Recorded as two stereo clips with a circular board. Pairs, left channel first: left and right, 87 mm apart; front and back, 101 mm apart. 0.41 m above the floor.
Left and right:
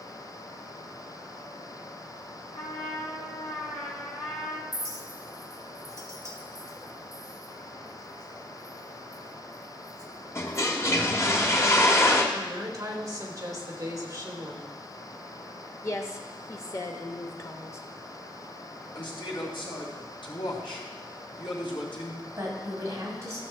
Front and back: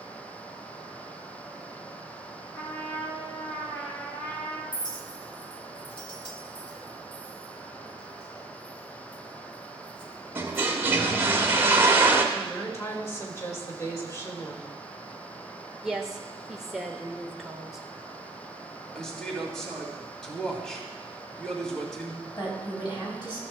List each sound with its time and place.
2.5 s a trumpet: 65° left, 3.5 m
4.7 s a clink: 40° right, 0.9 m
10.3 s a toilet flushing: 125° left, 1.1 m
12.3 s a woman speaking: 55° right, 1.8 m
15.8 s a woman speaking: 100° left, 0.9 m
18.9 s a man speaking: 85° left, 2.5 m
22.4 s a woman speaking: 40° right, 3 m